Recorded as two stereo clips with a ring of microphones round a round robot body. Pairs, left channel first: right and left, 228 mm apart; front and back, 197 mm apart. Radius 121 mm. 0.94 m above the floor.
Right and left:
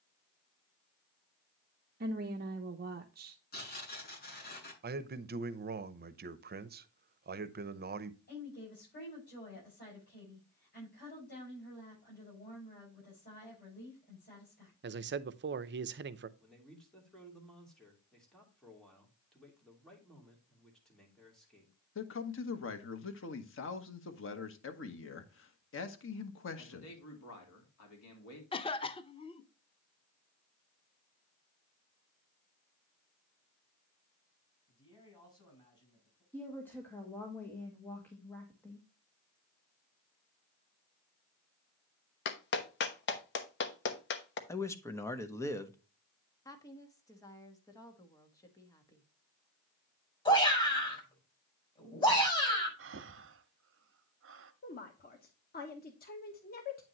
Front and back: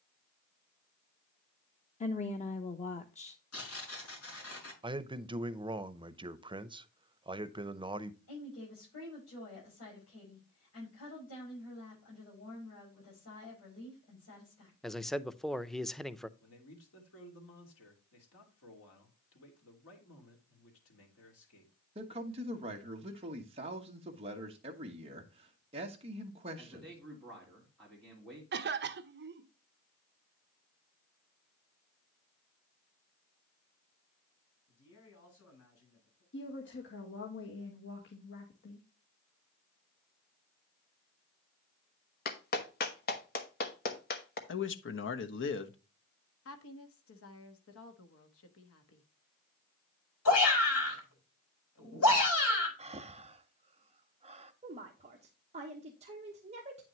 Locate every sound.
2.0 s a woman speaking: 50° left, 0.9 m
3.5 s tearing paper: 35° right, 7 m
4.8 s a man speaking: 120° left, 0.7 m
8.3 s a woman speaking: 40° right, 6 m
14.8 s a man speaking: 90° left, 0.6 m
16.4 s a man speaking: straight ahead, 3 m
21.9 s a man speaking: 120° right, 1.2 m
26.6 s a man speaking: 85° right, 3 m
28.5 s a cough: 155° right, 0.8 m
34.7 s a man speaking: 20° right, 6 m
36.3 s a woman speaking: 10° right, 1.5 m
42.2 s a clap: 45° right, 1.0 m
44.5 s a man speaking: 10° right, 1.0 m
46.5 s a woman speaking: 15° right, 1.3 m
50.2 s a shout: 20° right, 5.5 m
52.8 s breathing: 125° left, 0.7 m
54.6 s a woman speaking: 130° right, 1.2 m